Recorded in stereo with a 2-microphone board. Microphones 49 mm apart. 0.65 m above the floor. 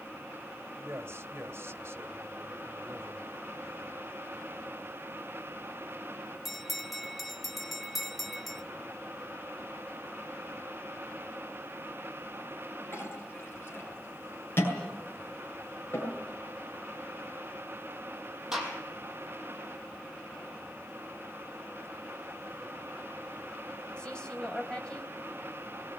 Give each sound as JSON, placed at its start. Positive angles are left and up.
{"t": 0.8, "sound": "a man speaking", "side_deg": -55, "distance_m": 2.0}
{"t": 6.5, "sound": "a bell", "side_deg": -5, "distance_m": 0.7}
{"t": 12.9, "sound": "a clink", "side_deg": 50, "distance_m": 8.5}
{"t": 18.5, "sound": "a gunshot", "side_deg": -10, "distance_m": 5.0}
{"t": 24.0, "sound": "a man speaking", "side_deg": 15, "distance_m": 4.0}